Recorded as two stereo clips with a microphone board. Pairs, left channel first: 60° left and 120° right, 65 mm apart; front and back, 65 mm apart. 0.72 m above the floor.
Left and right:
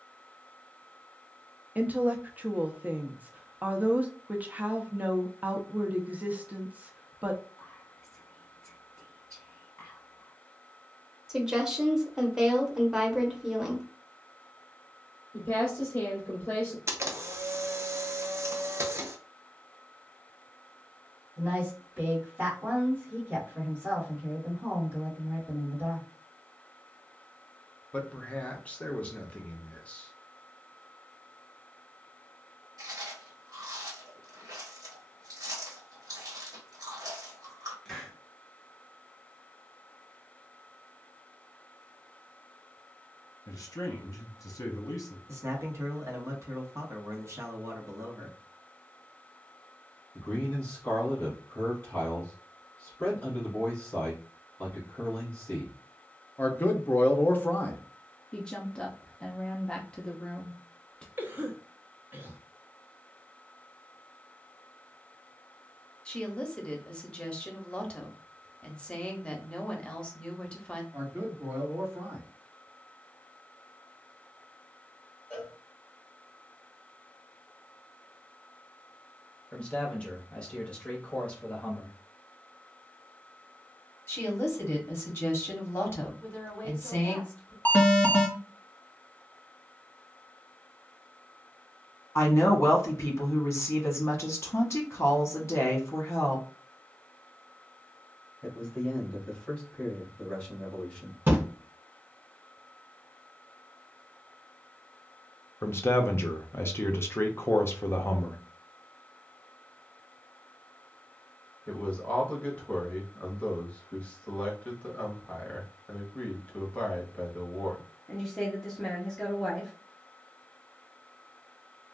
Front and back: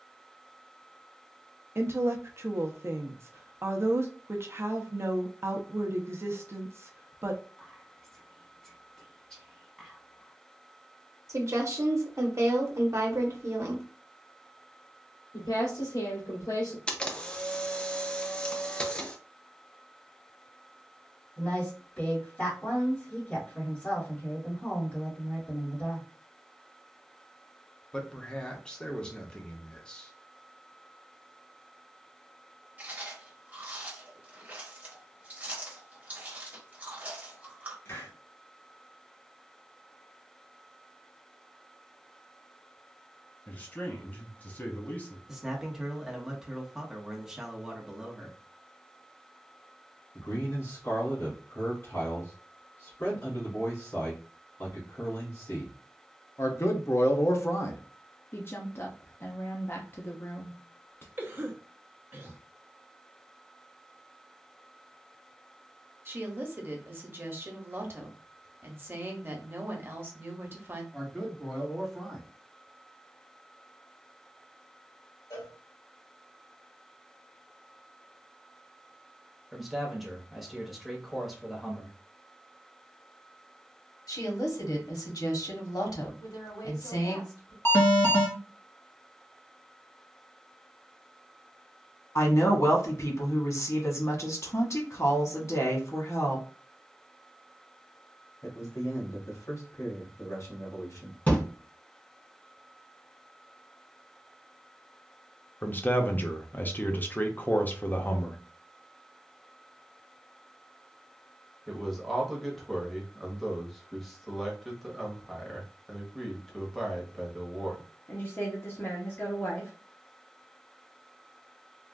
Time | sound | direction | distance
1.8 | a woman speaking | 170° right | 0.6 m
7.6 | whispering | 85° left | 0.9 m
11.3 | a woman speaking | 160° left | 0.9 m
15.3 | a woman speaking | 5° left | 2 m
16.9 | a camera shutter | 75° right | 0.5 m
21.4 | a woman speaking | 60° right | 1.8 m
27.9 | a man speaking | 50° left | 0.6 m
32.8 | chewing | 115° right | 1.2 m
37.9 | a hiss | 20° right | 1.2 m
43.5 | a man speaking | 55° left | 0.8 m
45.3 | a man speaking | 100° right | 1.0 m
50.1 | a man speaking | 10° left | 1.6 m
56.4 | a man speaking | 15° left | 0.6 m
58.3 | a woman speaking | 5° right | 0.5 m
61.2 | a cough | 150° right | 0.8 m
66.0 | a woman speaking | 130° left | 0.8 m
70.9 | a man speaking | 85° right | 1.5 m
75.3 | a cowbell | 10° right | 1.8 m
79.5 | a man speaking | 95° left | 1.0 m
84.1 | a woman speaking | 10° left | 1.2 m
86.2 | a woman speaking | 5° right | 1.6 m
87.7 | an alarm | 15° left | 1.2 m
92.2 | a woman speaking | 25° left | 1.0 m
98.4 | a man speaking | 10° right | 1.5 m
101.3 | a thud | 65° right | 1.4 m
105.6 | a man speaking | 40° left | 0.5 m
111.7 | a man speaking | 85° left | 0.9 m
118.1 | a woman speaking | 15° right | 0.8 m